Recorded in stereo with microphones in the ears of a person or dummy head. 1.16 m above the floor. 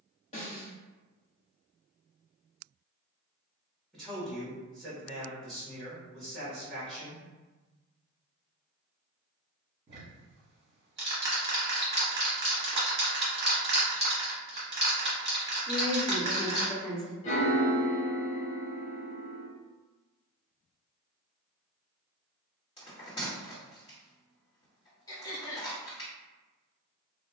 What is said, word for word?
"I told you," said the man with the sneer, with satisfaction. Iya itu dengan konsekuensi.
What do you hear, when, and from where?
0.3 s a snare drum: 35° left (ahead or behind), 1.0 m
3.9 s a man speaking: centre (ahead or behind), 1.0 m
9.9 s ticking: 25° right (ahead or behind), 1.0 m
15.7 s a woman speaking: 25° left (ahead or behind), 1.4 m
17.2 s a piano: 35° left (ahead or behind), 0.7 m
22.8 s a bell: 30° left (ahead or behind), 1.3 m
25.1 s throat clearing: 20° left (ahead or behind), 0.6 m